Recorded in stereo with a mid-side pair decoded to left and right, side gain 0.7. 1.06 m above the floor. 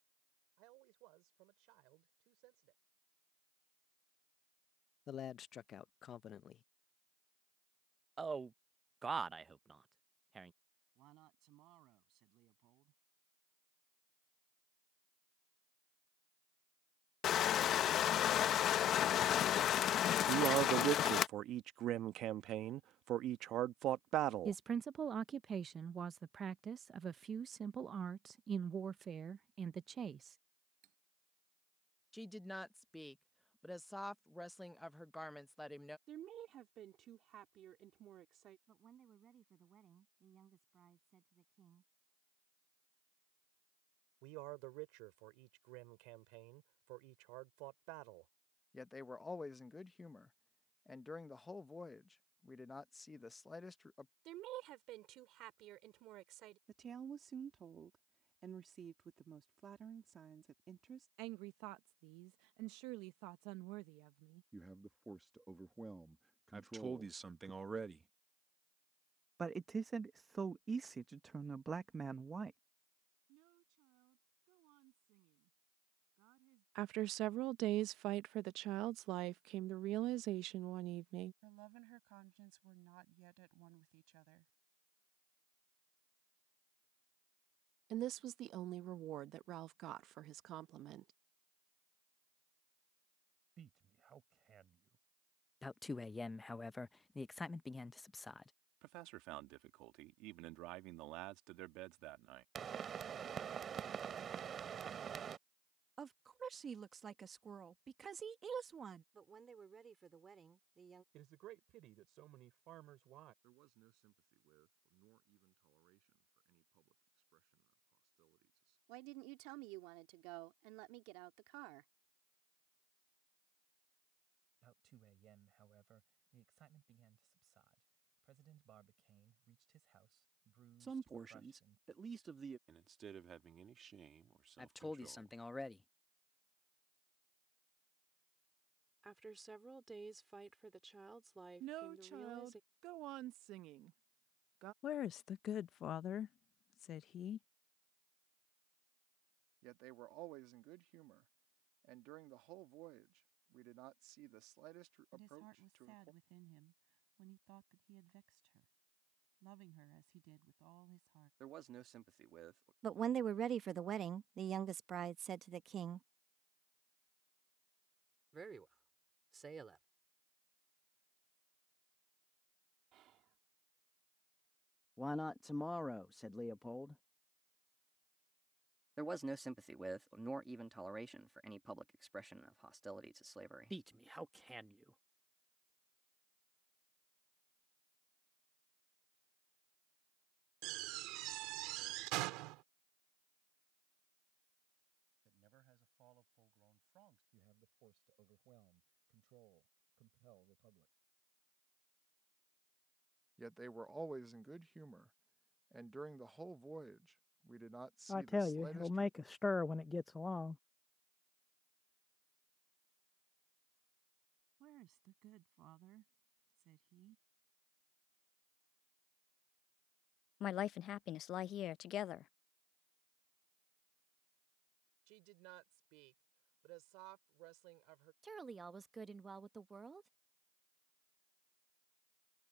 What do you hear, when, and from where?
0.6 s a man speaking: 65° right
5.1 s a man speaking: 40° left
8.2 s a man speaking: 20° right
10.9 s a man speaking: 55° right
17.2 s crushing: 50° left
20.3 s a man speaking: 50° right
24.4 s a woman speaking: 30° right
30.8 s cutlery clinking: 60° right
32.1 s a woman speaking: 5° left
36.1 s a woman speaking: 45° right
38.7 s a woman speaking: 35° right
44.2 s a man speaking: 70° right
48.7 s a man speaking: 20° left
54.2 s a woman speaking: 55° right
56.7 s a woman speaking: 30° right
61.2 s a woman speaking: 70° right
64.5 s a man speaking: 10° right
66.5 s a man speaking: 20° right
69.4 s a man speaking: 20° right
73.3 s a woman speaking: 65° right
76.8 s a woman speaking: 60° right
81.4 s a woman speaking: 70° right
87.9 s a woman speaking: 50° right
93.6 s a man speaking: 35° right
95.6 s a man speaking: 15° left
98.8 s a man speaking: 65° right
102.5 s a pop: 30° right
106.0 s a woman speaking: 30° right
109.1 s a woman speaking: 25° right
111.1 s a man speaking: 55° right
113.4 s a man speaking: 60° right
118.9 s a woman speaking: 70° right
124.6 s a man speaking: 45° right
130.8 s a man speaking: 25° right
132.7 s a man speaking: 30° right
134.6 s a man speaking: 15° left
139.0 s a woman speaking: 10° right
141.6 s a woman speaking: 55° right
144.8 s a woman speaking: 45° left
149.6 s a man speaking: 65° right
155.1 s a woman speaking: 65° right
161.4 s a man speaking: 50° right
162.8 s a woman speaking: 35° right
168.3 s a man speaking: 20° right
172.9 s whispering: 50° right
175.0 s a man speaking: 10° left
179.0 s a man speaking: 5° right
183.7 s a man speaking: 5° right
190.6 s a door slam: 65° right
195.2 s a man speaking: 55° right
197.3 s a man speaking: 65° right
203.4 s a man speaking: 5° right
208.1 s a man speaking: 15° left
214.6 s a woman speaking: 55° right
220.4 s a woman speaking: 50° left
225.1 s a woman speaking: 70° right
228.2 s a woman speaking: 20° right